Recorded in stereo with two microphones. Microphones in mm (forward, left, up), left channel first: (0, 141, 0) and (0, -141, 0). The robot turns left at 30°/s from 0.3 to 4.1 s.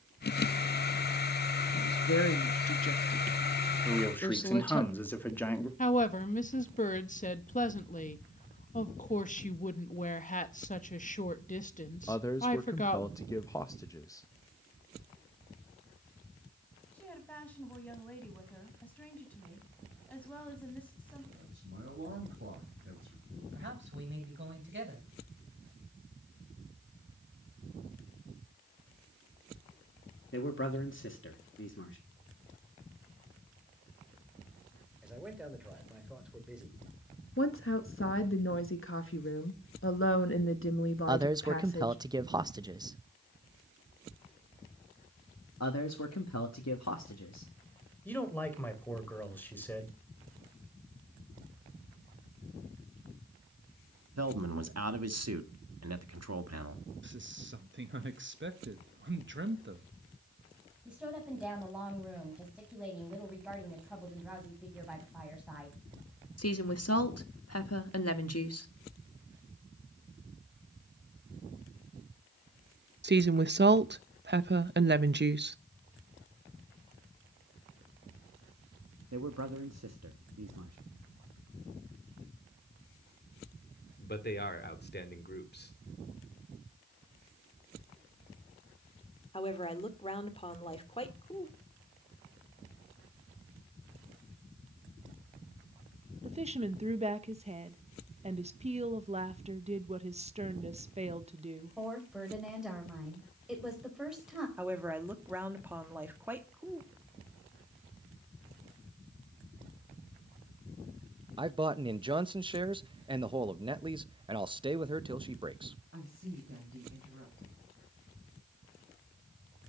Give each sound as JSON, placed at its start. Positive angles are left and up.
{"t": 1.7, "sound": "a woman speaking", "side_deg": 65, "distance_m": 1.1}
{"t": 3.9, "sound": "a man speaking", "side_deg": 0, "distance_m": 1.6}
{"t": 5.8, "sound": "a woman speaking", "side_deg": 25, "distance_m": 1.2}
{"t": 12.1, "sound": "a man speaking", "side_deg": 10, "distance_m": 0.7}
{"t": 16.9, "sound": "a woman speaking", "side_deg": 5, "distance_m": 4.5}
{"t": 21.3, "sound": "a man speaking", "side_deg": -45, "distance_m": 6.0}
{"t": 23.5, "sound": "a man speaking", "side_deg": -40, "distance_m": 6.0}
{"t": 30.3, "sound": "a man speaking", "side_deg": 45, "distance_m": 2.0}
{"t": 35.0, "sound": "a man speaking", "side_deg": -5, "distance_m": 3.5}
{"t": 37.4, "sound": "a woman speaking", "side_deg": 50, "distance_m": 1.5}
{"t": 41.1, "sound": "a man speaking", "side_deg": -15, "distance_m": 0.6}
{"t": 45.6, "sound": "a man speaking", "side_deg": 65, "distance_m": 1.5}
{"t": 48.0, "sound": "a man speaking", "side_deg": 5, "distance_m": 3.0}
{"t": 54.2, "sound": "a man speaking", "side_deg": -65, "distance_m": 1.5}
{"t": 57.0, "sound": "a man speaking", "side_deg": -40, "distance_m": 1.2}
{"t": 60.9, "sound": "a woman speaking", "side_deg": 0, "distance_m": 5.5}
{"t": 66.4, "sound": "a woman speaking", "side_deg": 60, "distance_m": 1.6}
{"t": 73.0, "sound": "a woman speaking", "side_deg": -40, "distance_m": 0.6}
{"t": 79.1, "sound": "a man speaking", "side_deg": -65, "distance_m": 1.1}
{"t": 84.0, "sound": "a man speaking", "side_deg": 35, "distance_m": 2.0}
{"t": 89.3, "sound": "a woman speaking", "side_deg": 20, "distance_m": 2.0}
{"t": 96.2, "sound": "a woman speaking", "side_deg": -25, "distance_m": 1.0}
{"t": 101.8, "sound": "a woman speaking", "side_deg": 0, "distance_m": 4.0}
{"t": 104.6, "sound": "a woman speaking", "side_deg": -5, "distance_m": 1.9}
{"t": 111.4, "sound": "a man speaking", "side_deg": -20, "distance_m": 0.6}
{"t": 115.9, "sound": "a woman speaking", "side_deg": -45, "distance_m": 4.5}